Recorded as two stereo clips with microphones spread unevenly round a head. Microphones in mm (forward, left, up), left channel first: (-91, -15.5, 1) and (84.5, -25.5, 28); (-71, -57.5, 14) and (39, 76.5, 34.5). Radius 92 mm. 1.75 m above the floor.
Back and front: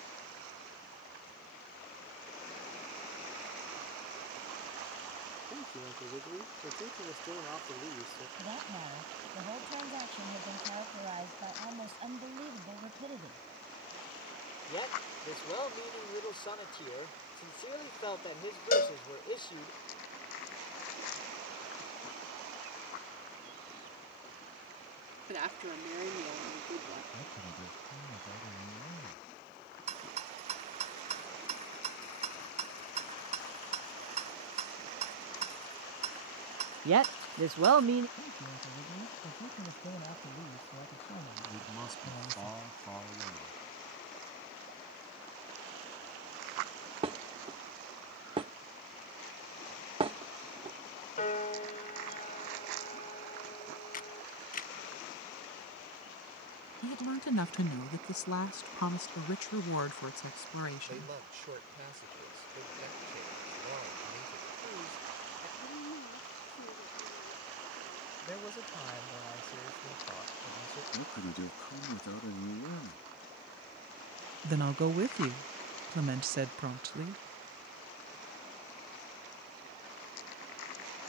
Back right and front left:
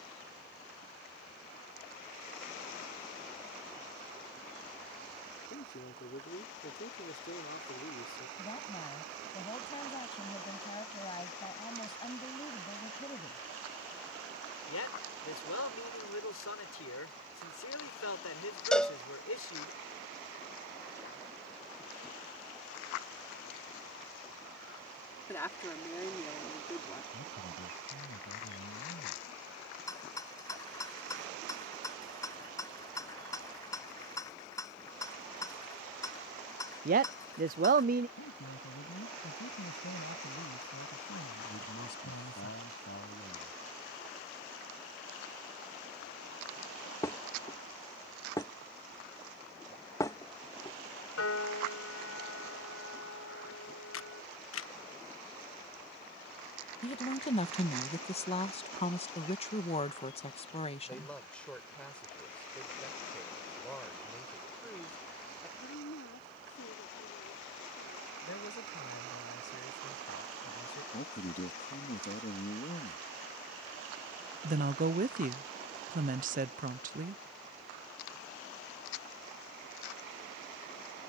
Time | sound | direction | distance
5.5 | a man speaking | 85° right | ?
8.4 | a woman speaking | 60° right | ?
14.7 | a man speaking | 115° right | ?
18.7 | a cowbell | 140° left | ?
25.3 | a woman speaking | 50° right | ?
27.1 | a man speaking | 115° right | ?
29.9 | a rattle | 55° right | ?
36.9 | a man speaking | 5° left | ?
38.2 | a man speaking | 125° right | ?
41.5 | a man speaking | 95° right | ?
47.0 | dishes clattering | 55° right | ?
51.2 | a piano | 130° right | ?
53.9 | a camera shutter | 135° right | ?
56.8 | a woman speaking | 175° left | ?
60.9 | a man speaking | 45° right | ?
65.6 | a woman speaking | 155° right | ?
68.2 | a woman speaking | 100° right | ?
70.9 | a man speaking | 175° right | ?
74.4 | a woman speaking | 15° left | ?